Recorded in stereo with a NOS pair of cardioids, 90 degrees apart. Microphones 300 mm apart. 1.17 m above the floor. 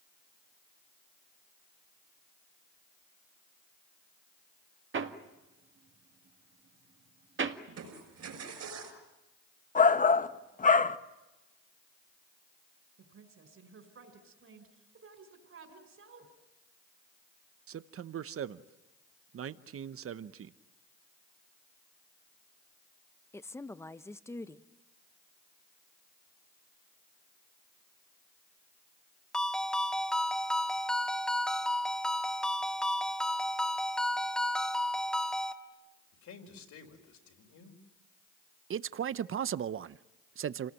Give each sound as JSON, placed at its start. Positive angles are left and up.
{"t": 4.9, "sound": "hammering", "azimuth_deg": -40, "distance_m": 1.9}
{"t": 7.7, "sound": "crushing", "azimuth_deg": -60, "distance_m": 6.0}
{"t": 9.8, "sound": "a shout", "azimuth_deg": 25, "distance_m": 1.3}
{"t": 13.0, "sound": "a woman speaking", "azimuth_deg": -45, "distance_m": 4.5}
{"t": 17.7, "sound": "a man speaking", "azimuth_deg": -50, "distance_m": 0.9}
{"t": 23.3, "sound": "a woman speaking", "azimuth_deg": 10, "distance_m": 0.9}
{"t": 29.3, "sound": "a ringtone", "azimuth_deg": 0, "distance_m": 1.9}
{"t": 36.1, "sound": "a man speaking", "azimuth_deg": 65, "distance_m": 5.0}
{"t": 38.7, "sound": "a man speaking", "azimuth_deg": -45, "distance_m": 0.6}